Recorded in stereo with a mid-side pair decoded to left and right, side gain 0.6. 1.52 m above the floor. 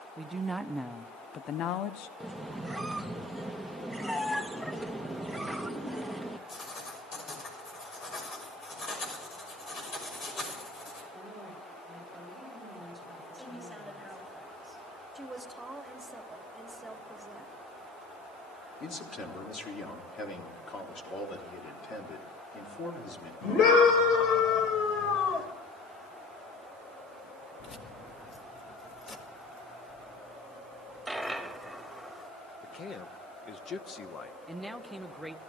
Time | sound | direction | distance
0.2 | a woman speaking | 25° right | 1.1 m
2.2 | a squeak | 5° right | 1.5 m
6.5 | writing | 45° left | 6 m
11.1 | a woman speaking | 10° left | 8 m
13.3 | a woman speaking | 5° left | 8.5 m
15.2 | a woman speaking | 15° right | 3 m
18.8 | a man speaking | 45° left | 3.5 m
23.4 | a scream | 60° left | 5.5 m
27.6 | keys jangling | 35° left | 1.9 m
31.1 | a dropped coin | straight ahead | 3 m
32.6 | a man speaking | 40° left | 1.1 m
34.5 | a man speaking | straight ahead | 1.2 m